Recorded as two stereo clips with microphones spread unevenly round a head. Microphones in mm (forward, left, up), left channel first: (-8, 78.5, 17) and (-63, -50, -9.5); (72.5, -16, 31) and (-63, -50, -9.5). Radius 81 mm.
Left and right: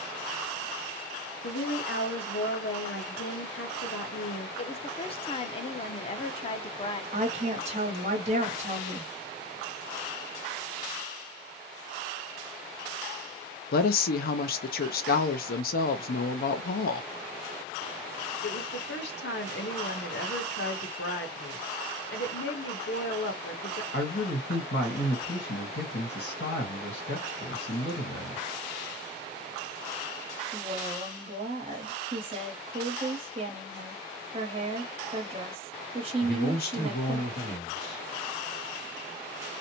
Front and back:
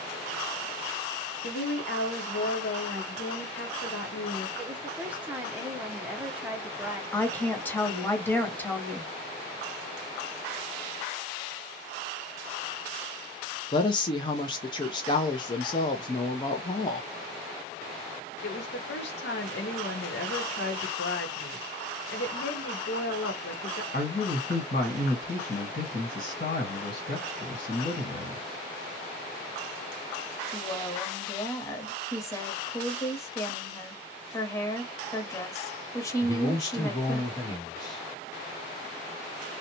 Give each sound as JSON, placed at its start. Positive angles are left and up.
{"t": 1.4, "sound": "a woman speaking", "azimuth_deg": 40, "distance_m": 0.8}
{"t": 4.6, "sound": "a woman speaking", "azimuth_deg": 120, "distance_m": 0.7}
{"t": 7.1, "sound": "a woman speaking", "azimuth_deg": -70, "distance_m": 1.0}
{"t": 13.7, "sound": "a woman speaking", "azimuth_deg": 80, "distance_m": 0.5}
{"t": 18.4, "sound": "a woman speaking", "azimuth_deg": 40, "distance_m": 1.0}
{"t": 23.9, "sound": "a man speaking", "azimuth_deg": 55, "distance_m": 1.4}
{"t": 30.5, "sound": "a woman speaking", "azimuth_deg": -60, "distance_m": 1.0}
{"t": 36.2, "sound": "a man speaking", "azimuth_deg": 85, "distance_m": 1.1}